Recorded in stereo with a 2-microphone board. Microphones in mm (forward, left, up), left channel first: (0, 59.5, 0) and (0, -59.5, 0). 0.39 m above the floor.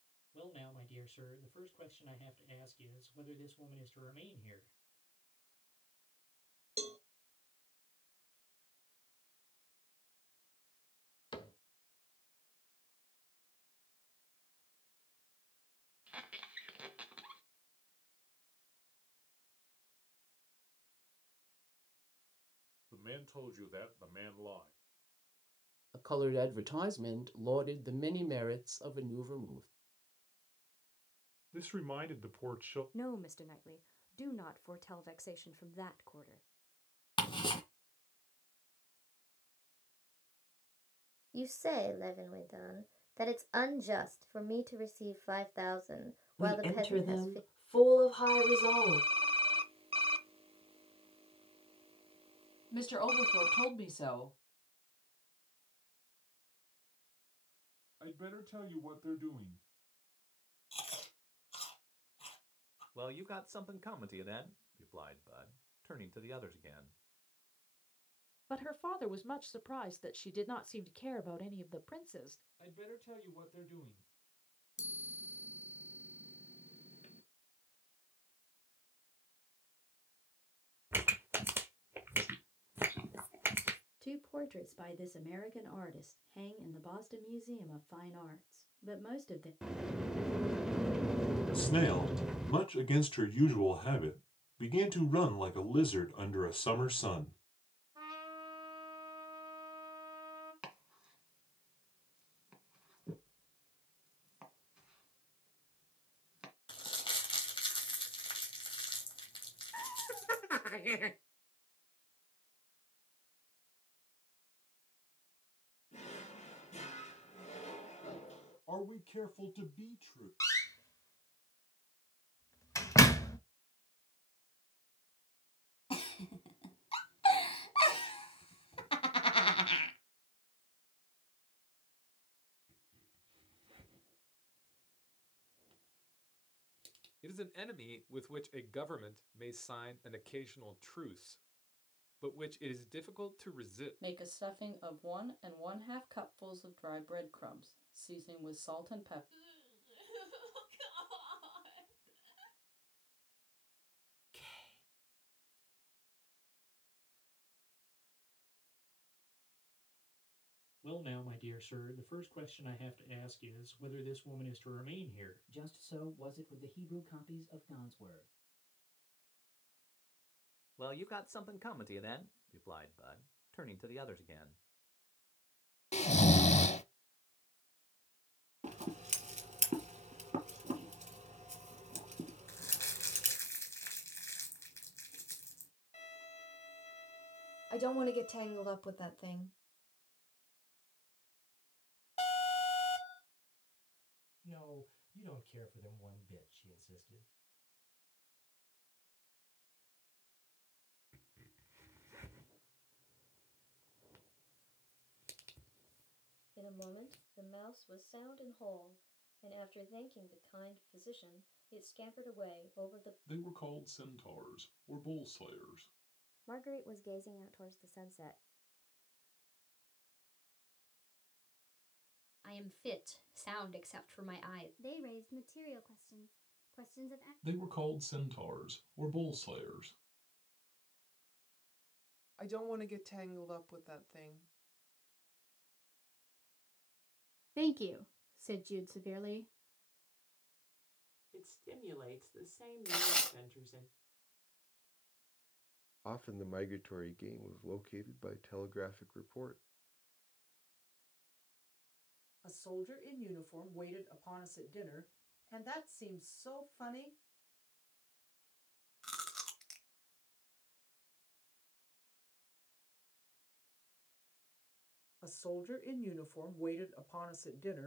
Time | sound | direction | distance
0.3 | a man speaking | 65° left (ahead or behind) | 3.5 m
6.8 | a cowbell | 65° right (ahead or behind) | 0.6 m
11.3 | a cupboard door | 40° left (ahead or behind) | 1.2 m
16.1 | a squeak | 10° right (ahead or behind) | 1.0 m
22.9 | a man speaking | 30° right (ahead or behind) | 1.4 m
25.9 | a woman speaking | 35° right (ahead or behind) | 1.0 m
31.5 | a man speaking | 15° right (ahead or behind) | 1.1 m
32.9 | a woman speaking | 25° left (ahead or behind) | 0.8 m
37.2 | ticking | 45° left (ahead or behind) | 2.5 m
41.3 | a woman speaking | 25° right (ahead or behind) | 1.3 m
46.4 | a woman speaking | 50° left (ahead or behind) | 2.5 m
48.3 | typing on a keyboard | 50° right (ahead or behind) | 0.6 m
52.7 | a woman speaking | 40° left (ahead or behind) | 2.5 m
58.0 | a man speaking | 30° right (ahead or behind) | 2.5 m
60.7 | chewing | 55° left (ahead or behind) | 2.5 m
63.0 | a man speaking | 25° right (ahead or behind) | 1.0 m
68.5 | a woman speaking | 10° left (ahead or behind) | 0.8 m
72.6 | a man speaking | 70° left (ahead or behind) | 3 m
74.8 | a chime | 75° left (ahead or behind) | 0.9 m
80.9 | a pop | 20° right (ahead or behind) | 1.1 m
84.0 | a woman speaking | 5° left (ahead or behind) | 1.5 m
89.6 | a sliding door | 5° right (ahead or behind) | 0.9 m
91.5 | a man speaking | 50° left (ahead or behind) | 2.5 m
98.0 | a trumpet | 35° right (ahead or behind) | 2.5 m
100.6 | chopping | 5° right (ahead or behind) | 2 m
106.7 | crumpling | 45° left (ahead or behind) | 2 m
109.7 | laughter | 15° left (ahead or behind) | 0.9 m
115.9 | a drawer | 70° left (ahead or behind) | 3 m
118.7 | a man speaking | 55° left (ahead or behind) | 2.5 m
120.4 | a door slam | 25° left (ahead or behind) | 1.1 m
125.9 | a giggle | 50° left (ahead or behind) | 1.4 m
132.7 | a crack | 45° right (ahead or behind) | 2.0 m
137.2 | a man speaking | 5° left (ahead or behind) | 0.8 m
144.0 | a woman speaking | 40° right (ahead or behind) | 1.8 m
149.3 | crying | 50° right (ahead or behind) | 2.5 m
154.3 | whispering | centre (ahead or behind) | 1.0 m
160.8 | a man speaking | 55° left (ahead or behind) | 3.5 m
165.5 | a man speaking | 50° left (ahead or behind) | 3.5 m
170.8 | a man speaking | 20° left (ahead or behind) | 0.8 m
175.9 | snoring | 70° left (ahead or behind) | 0.5 m
178.6 | scissors | 85° right | 1.7 m
182.5 | crumpling | 20° left (ahead or behind) | 3 m
185.9 | a violin | 70° left (ahead or behind) | 3.5 m
187.7 | a woman speaking | 45° left (ahead or behind) | 1.5 m
192.2 | an alarm | 60° left (ahead or behind) | 4 m
194.4 | a man speaking | 65° left (ahead or behind) | 4 m
201.1 | a crack | 20° right (ahead or behind) | 1.3 m
206.6 | a woman speaking | 50° left (ahead or behind) | 2 m
213.3 | a man speaking | 55° left (ahead or behind) | 2.5 m
216.5 | a woman speaking | 25° left (ahead or behind) | 1.0 m
222.4 | a woman speaking | 5° right (ahead or behind) | 1.9 m
224.8 | a woman speaking | 25° left (ahead or behind) | 1.1 m
227.4 | a man speaking | 60° right (ahead or behind) | 2.5 m
232.4 | a woman speaking | 5° left (ahead or behind) | 1.4 m
237.6 | a woman speaking | 20° right (ahead or behind) | 0.9 m
241.3 | a woman speaking | 5° right (ahead or behind) | 3 m
242.8 | tearing paper | 10° left (ahead or behind) | 1.5 m
246.1 | a man speaking | 10° left (ahead or behind) | 0.8 m
252.4 | a woman speaking | 20° left (ahead or behind) | 2.5 m
259.0 | chewing | 5° left (ahead or behind) | 1.5 m
265.2 | a woman speaking | 20° left (ahead or behind) | 1.3 m